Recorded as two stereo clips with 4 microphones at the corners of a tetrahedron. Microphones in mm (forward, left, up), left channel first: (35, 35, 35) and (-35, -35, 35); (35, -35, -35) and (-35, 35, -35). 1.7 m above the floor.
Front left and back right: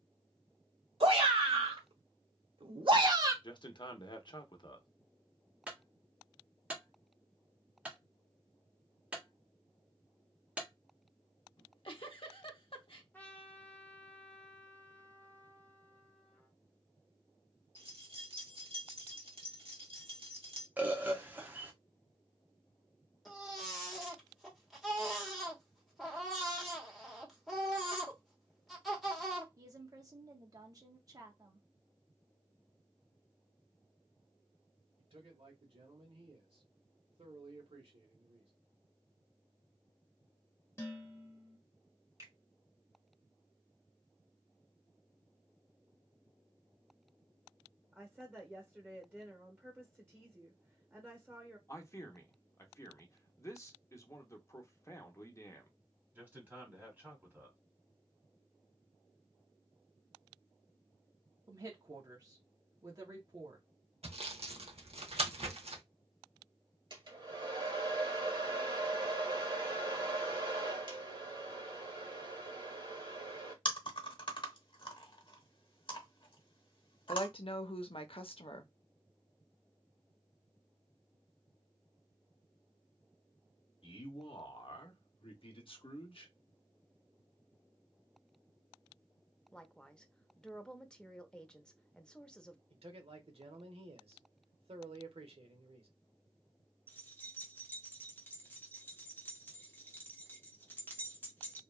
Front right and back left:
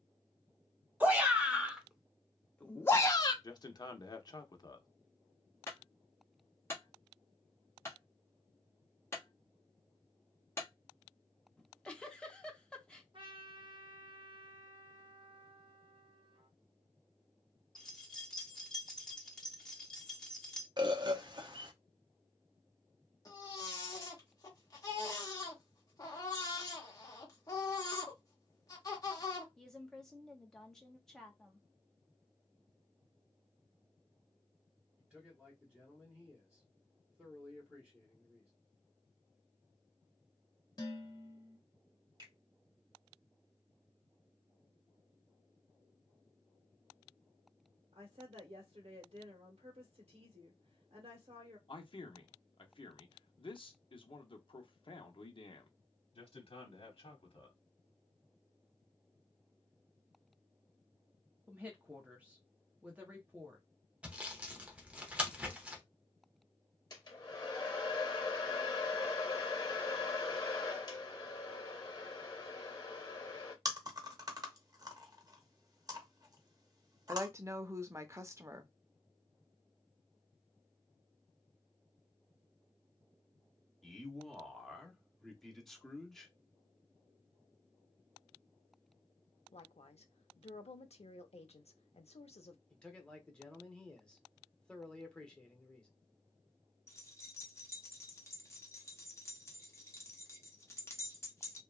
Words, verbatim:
Just in time to have chalk with us. He is imprisoned in the dungeon of Chatham. He took it like the gentleman he is, thoroughly appreciating the reason. I said that yesterday at dinner on purpose to tease you, and I saw your... I fear me, I fear me. This is one of the profoundly damned. Just in time to have chalk with us. From headquarters, with a report. I'd like to know who's my customer. You are? Repeated Scrooge. Likewise, durable material agents and sources of... He took it like the gentleman he is, thoroughly appreciating the reason.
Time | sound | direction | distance
1.0 | a shout | 150° right | 1.4 m
3.4 | a man speaking | 5° left | 0.6 m
5.7 | a clunk | 70° right | 1.2 m
11.6 | a giggle | 35° left | 0.7 m
13.1 | a trumpet | 115° left | 0.7 m
17.8 | keys jangling | 130° right | 1.1 m
20.8 | a bird | 160° left | 0.6 m
23.2 | a baby crying | 45° right | 1.1 m
29.6 | a woman speaking | 125° right | 0.6 m
35.0 | a man speaking | 145° right | 1.3 m
40.8 | dishes clattering | 10° right | 1.1 m
42.2 | a finger snap | 175° left | 1.7 m
47.9 | a woman speaking | 155° left | 0.9 m
51.7 | a man speaking | 15° right | 0.7 m
56.1 | a man speaking | 65° right | 1.0 m
61.5 | a woman speaking | 155° right | 0.8 m
64.0 | sawing | 145° right | 0.7 m
66.9 | a hair dryer | 95° right | 0.9 m
73.7 | chewing | 80° left | 0.8 m
77.1 | a woman speaking | 75° left | 0.5 m
83.8 | a man speaking | 40° left | 0.8 m
89.5 | a woman speaking | 35° right | 0.6 m
92.7 | a man speaking | 125° right | 0.9 m
96.9 | keys jangling | 5° right | 0.8 m